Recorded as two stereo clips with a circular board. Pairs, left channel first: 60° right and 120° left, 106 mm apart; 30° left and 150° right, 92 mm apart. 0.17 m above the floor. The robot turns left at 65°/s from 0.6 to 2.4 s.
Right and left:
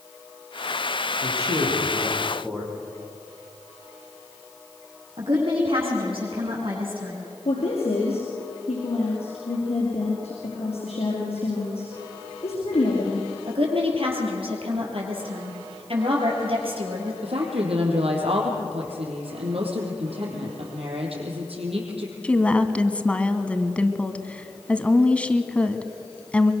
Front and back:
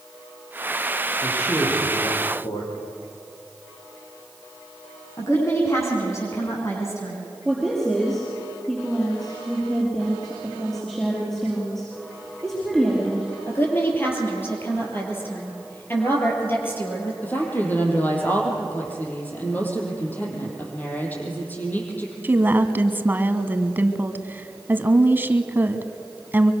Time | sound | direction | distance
1.2 | a man speaking | 110° left | 7 m
5.2 | a woman speaking | 90° left | 9 m
7.5 | a woman speaking | 55° right | 5 m
13.5 | a woman speaking | 95° left | 4.5 m
17.2 | a woman speaking | 100° left | 5 m
22.2 | a woman speaking | 120° right | 1.0 m